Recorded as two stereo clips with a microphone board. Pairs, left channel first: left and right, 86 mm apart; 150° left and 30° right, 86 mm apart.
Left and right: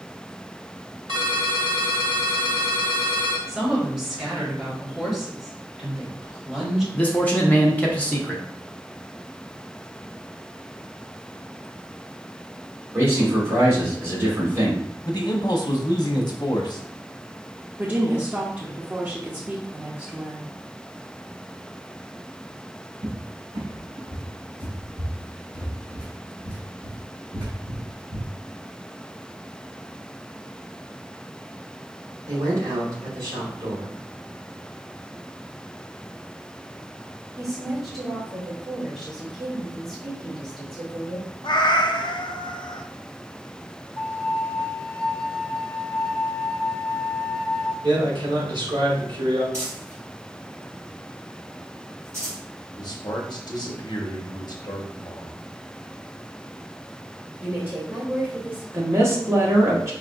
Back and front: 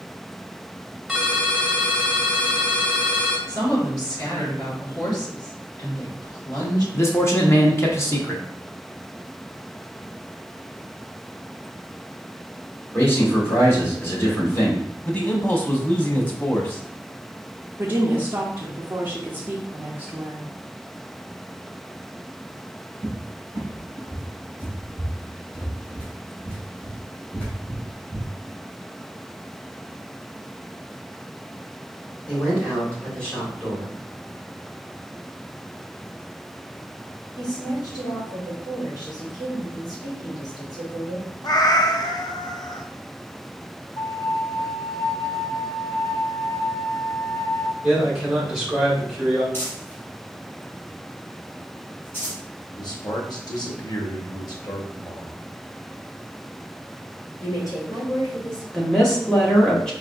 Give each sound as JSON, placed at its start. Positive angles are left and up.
{"t": 1.1, "sound": "a ringtone", "azimuth_deg": -120, "distance_m": 1.8}
{"t": 3.5, "sound": "a woman speaking", "azimuth_deg": -175, "distance_m": 2.5}
{"t": 6.9, "sound": "a man speaking", "azimuth_deg": 145, "distance_m": 0.8}
{"t": 12.9, "sound": "a man speaking", "azimuth_deg": -150, "distance_m": 1.9}
{"t": 15.1, "sound": "a man speaking", "azimuth_deg": 95, "distance_m": 1.0}
{"t": 17.8, "sound": "a woman speaking", "azimuth_deg": -50, "distance_m": 0.8}
{"t": 23.0, "sound": "a cupboard door", "azimuth_deg": -135, "distance_m": 2.0}
{"t": 32.3, "sound": "a man speaking", "azimuth_deg": -130, "distance_m": 2.5}
{"t": 37.4, "sound": "a woman speaking", "azimuth_deg": 175, "distance_m": 1.9}
{"t": 41.4, "sound": "a cat meowing", "azimuth_deg": 110, "distance_m": 0.5}
{"t": 44.0, "sound": "a flute", "azimuth_deg": 160, "distance_m": 0.6}
{"t": 47.8, "sound": "a man speaking", "azimuth_deg": -115, "distance_m": 2.0}
{"t": 49.5, "sound": "crumpling", "azimuth_deg": -145, "distance_m": 2.5}
{"t": 52.8, "sound": "a man speaking", "azimuth_deg": 115, "distance_m": 1.1}
{"t": 57.4, "sound": "a woman speaking", "azimuth_deg": -160, "distance_m": 2.0}
{"t": 58.7, "sound": "a woman speaking", "azimuth_deg": -130, "distance_m": 1.2}